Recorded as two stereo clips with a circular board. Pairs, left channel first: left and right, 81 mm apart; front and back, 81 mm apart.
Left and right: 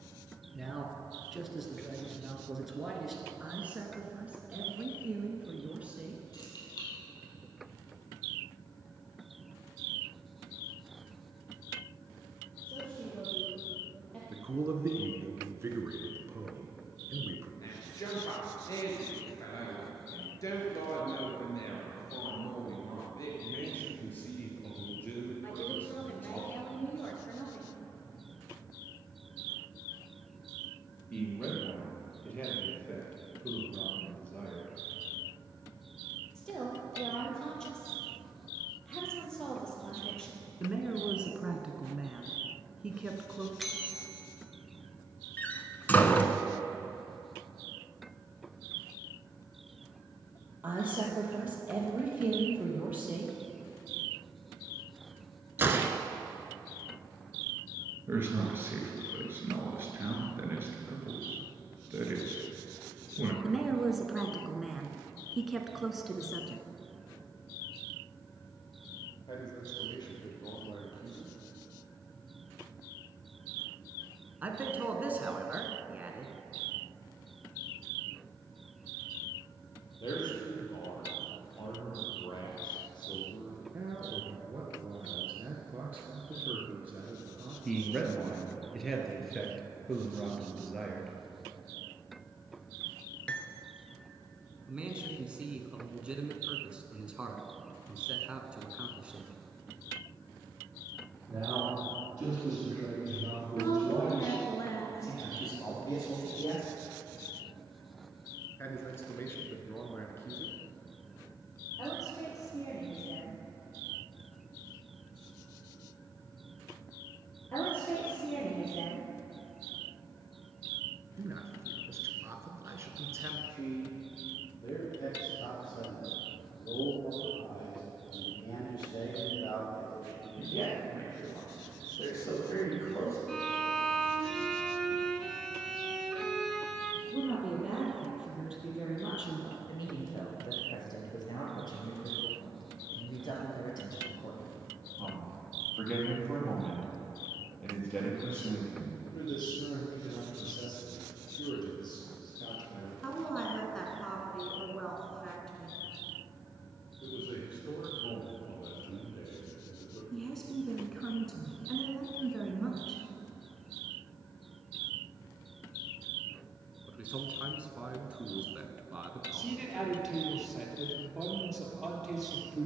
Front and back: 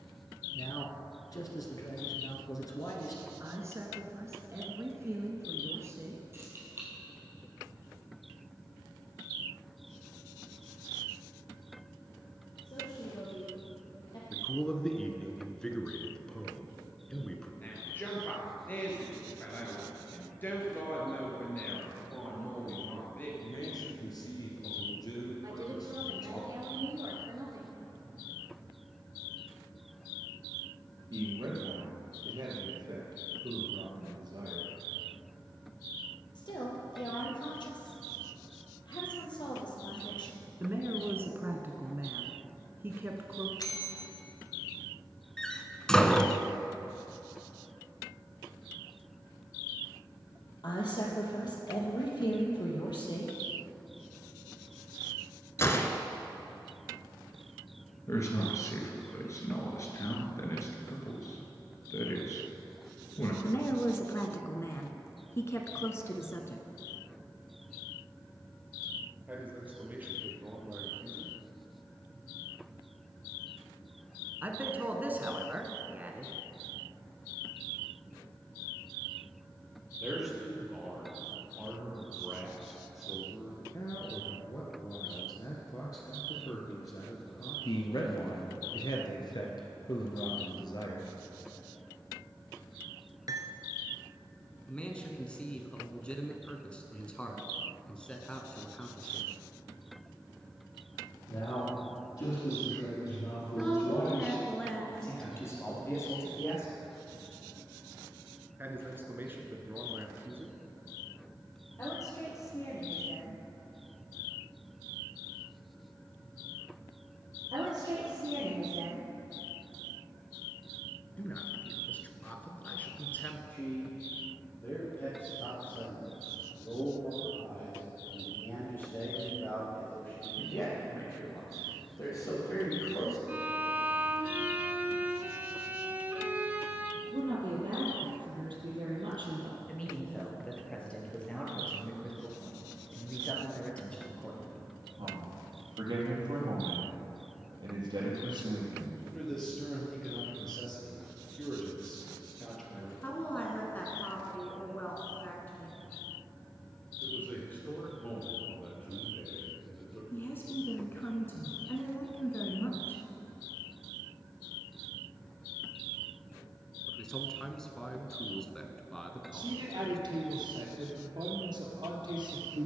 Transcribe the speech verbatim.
Now, just as the dragon's mouth words widest, I sacrifice every feeling for your sake. The cool of the evening invigorated the poem, and we pronounced. Jump up, there's Mister Fellow. Don't lie over now on a fine morning like this. Mention conceived of legitimate. I did it for nothing. Met a family in New York for nothing. In red wine, it has the effect full of rotten desire. Still, they are unconscious. How does one solve this contradiction? The mayor was a practical man. He kept close. I sacrifice every feeling for your sake. There is not a safer place in all this town than is Temple's. That is, when the mayor was a practical man. He kept close to the subject. Had his explanation been drawn by accusers? I've been told this, however, he added. There's the bar, armor of brass, silver, cow, or what was that box off the turkeys out of the pot. The red wine, it had the effect full of rotten desire. A man should conceive of a legitimate purpose in his heart and set out to accomplish it. Now, just as the dragon's mouth was wide, and this obvious was yes. Had his exclamation been drawn by an accuser? I looked straight square in his head. I looked straight square in his head. Do not fear, Mister Popham. I shall contempt she. Their pet stopped suddenly, rolled up her eyes, and began to say without hesitation. And yet, my dear one, they're so very close. It would not be a bad thing for her to be very much in love. The meeting felt that the president was now approaching the critical point, and redoubled their attention accordingly. Um, forgetting him for a moment, and instead of pursuing him, under this stern economic necessity, Puritans couch marriage. How will I let that property or wealth back to me? It was a historic moment on that Tuesday, as it took. He has been very kind to me, and I like him very much. But we sometimes find tools left by the power. Seated at a table set with an abundance of untasted food.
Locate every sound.
0.6 s a man speaking: 5° right, 2 m
3.4 s a woman speaking: 155° right, 1.9 m
6.3 s keys jangling: 120° left, 3 m
12.7 s a woman speaking: 15° left, 3 m
14.3 s a man speaking: 75° right, 1.2 m
17.6 s a man speaking: 60° left, 2.5 m
23.4 s a man speaking: 25° left, 3 m
25.4 s a woman speaking: 150° left, 2.5 m
31.1 s a man speaking: 165° left, 3.5 m
36.4 s a woman speaking: 10° left, 3 m
40.6 s a woman speaking: 155° right, 1.2 m
43.6 s a bell: straight ahead, 1.1 m
45.4 s a door slam: 70° left, 0.7 m
50.6 s a woman speaking: 25° right, 3 m
55.6 s a gunshot: 40° right, 0.9 m
58.1 s a man speaking: 35° right, 2.5 m
63.4 s a woman speaking: 5° right, 1.2 m
69.3 s a man speaking: 110° left, 2.5 m
74.4 s a man speaking: 135° right, 1.3 m
80.0 s a man speaking: 90° left, 3.5 m
83.7 s a man speaking: 30° right, 1.9 m
87.7 s a man speaking: 5° left, 2.5 m
93.3 s cutlery clinking: 165° left, 1.0 m
94.7 s a man speaking: 45° right, 1.2 m
101.3 s a man speaking: 25° right, 4.5 m
103.6 s a woman speaking: 75° left, 2 m
104.9 s a man speaking: 55° left, 3.5 m
108.6 s a man speaking: 130° left, 1.8 m
111.8 s a woman speaking: 50° left, 4 m
117.5 s a woman speaking: 155° left, 3.5 m
121.2 s a man speaking: 60° right, 1.3 m
123.5 s a man speaking: 65° left, 4.5 m
130.4 s a man speaking: 40° left, 4.5 m
133.3 s a violin: 170° left, 0.9 m
137.0 s a woman speaking: 170° right, 4 m
139.7 s a man speaking: 75° left, 3 m
145.0 s a man speaking: 165° left, 4 m
149.0 s a man speaking: 85° left, 3 m
153.0 s a woman speaking: 20° left, 1.6 m
157.0 s a man speaking: 70° left, 4 m
160.1 s a woman speaking: 10° left, 1.3 m
166.9 s a man speaking: 65° right, 1.1 m
169.3 s a man speaking: 175° right, 3 m